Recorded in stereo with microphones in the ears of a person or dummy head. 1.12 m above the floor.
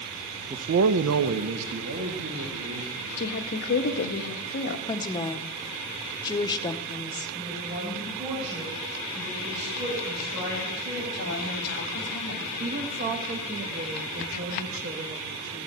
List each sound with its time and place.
0.5 s a man speaking: 25° right (ahead or behind), 0.6 m; by 3.1 s 55° right (ahead or behind), 3 m
3.2 s a woman speaking: 60° left (ahead or behind), 1.3 m
4.9 s a woman speaking: 20° left (ahead or behind), 0.7 m
7.3 s a woman speaking: 25° right (ahead or behind), 5.5 m
11.1 s a woman speaking: 55° left (ahead or behind), 2.5 m
12.6 s a woman speaking: 55° right (ahead or behind), 1.4 m